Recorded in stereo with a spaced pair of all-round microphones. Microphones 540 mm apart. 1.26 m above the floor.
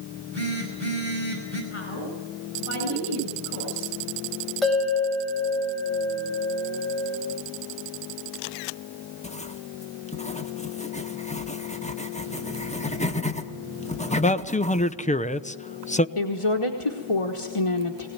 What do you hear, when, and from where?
0.1 s a phone buzzing: 50° right (ahead or behind), 10 m
1.7 s a woman speaking: 60° left (ahead or behind), 6 m
4.6 s a bell: centre (ahead or behind), 7.5 m
9.2 s writing: 10° left (ahead or behind), 1.1 m
14.2 s a man speaking: 15° left (ahead or behind), 0.7 m
16.1 s a woman speaking: 65° left (ahead or behind), 1.5 m